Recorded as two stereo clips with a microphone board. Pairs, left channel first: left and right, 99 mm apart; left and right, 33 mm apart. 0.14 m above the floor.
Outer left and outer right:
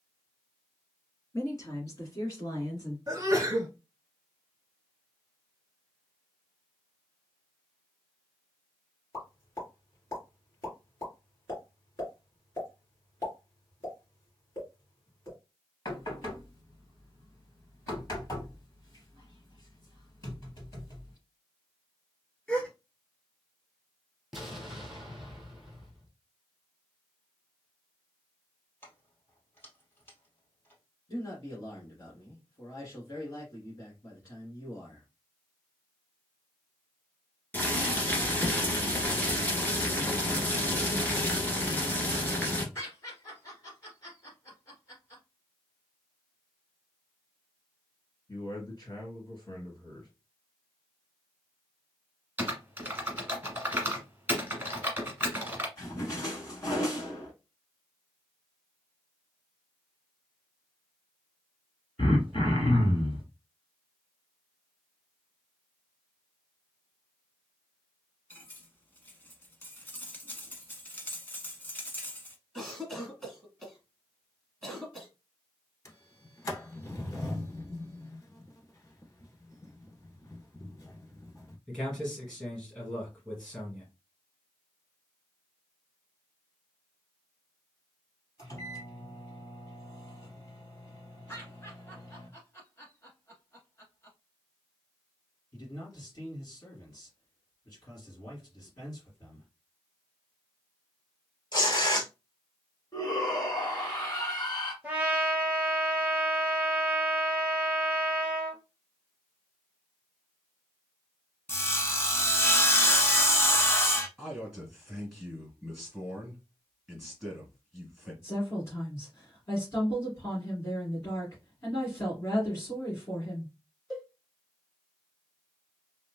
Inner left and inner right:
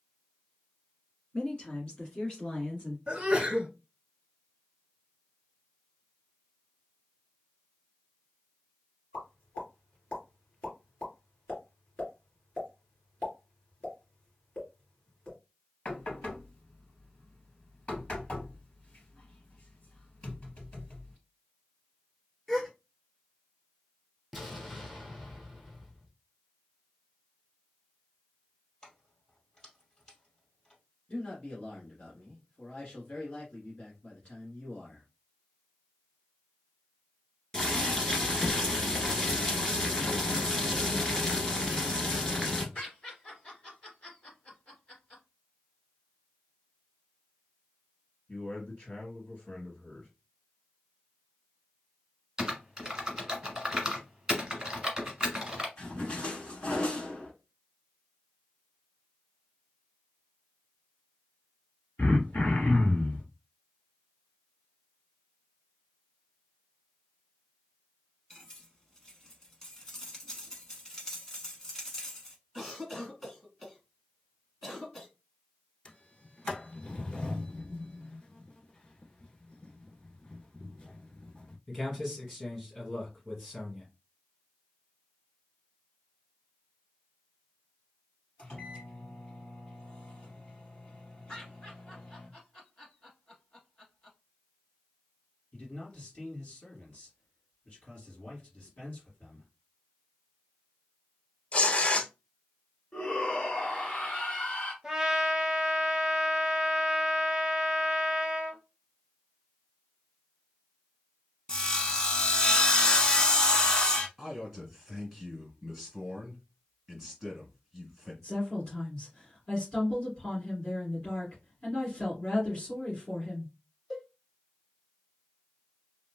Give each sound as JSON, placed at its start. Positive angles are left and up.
{"t": 1.3, "sound": "a woman speaking", "side_deg": 30, "distance_m": 1.3}
{"t": 3.1, "sound": "a sneeze", "side_deg": -35, "distance_m": 1.3}
{"t": 9.1, "sound": "a pop", "side_deg": 35, "distance_m": 2.5}
{"t": 15.8, "sound": "knocking", "side_deg": 40, "distance_m": 2.5}
{"t": 22.5, "sound": "a gasp", "side_deg": 10, "distance_m": 1.1}
{"t": 24.3, "sound": "an explosion", "side_deg": -5, "distance_m": 0.9}
{"t": 28.8, "sound": "keys jangling", "side_deg": 20, "distance_m": 2.0}
{"t": 31.1, "sound": "a man speaking", "side_deg": 40, "distance_m": 1.6}
{"t": 37.5, "sound": "boiling", "side_deg": 20, "distance_m": 1.5}
{"t": 42.8, "sound": "laughter", "side_deg": 35, "distance_m": 2.5}
{"t": 48.3, "sound": "a man speaking", "side_deg": 40, "distance_m": 2.5}
{"t": 52.4, "sound": "typing on a keyboard", "side_deg": -20, "distance_m": 1.4}
{"t": 55.8, "sound": "a splash", "side_deg": 40, "distance_m": 1.2}
{"t": 62.0, "sound": "throat clearing", "side_deg": 60, "distance_m": 1.2}
{"t": 68.3, "sound": "cutlery clinking", "side_deg": 20, "distance_m": 0.8}
{"t": 72.5, "sound": "a cough", "side_deg": 5, "distance_m": 1.5}
{"t": 75.8, "sound": "a sliding door", "side_deg": 35, "distance_m": 0.7}
{"t": 81.7, "sound": "a man speaking", "side_deg": 5, "distance_m": 2.5}
{"t": 88.4, "sound": "a microwave", "side_deg": 35, "distance_m": 2.5}
{"t": 91.3, "sound": "laughter", "side_deg": 25, "distance_m": 1.6}
{"t": 95.5, "sound": "a man speaking", "side_deg": 40, "distance_m": 2.5}
{"t": 101.5, "sound": "tearing paper", "side_deg": 50, "distance_m": 1.1}
{"t": 102.9, "sound": "a shout", "side_deg": 40, "distance_m": 1.6}
{"t": 104.8, "sound": "a trumpet", "side_deg": -15, "distance_m": 1.0}
{"t": 111.5, "sound": "sawing", "side_deg": 25, "distance_m": 0.6}
{"t": 114.2, "sound": "a man speaking", "side_deg": 0, "distance_m": 1.9}
{"t": 118.2, "sound": "a woman speaking", "side_deg": 30, "distance_m": 2.0}
{"t": 123.9, "sound": "a cowbell", "side_deg": 5, "distance_m": 1.4}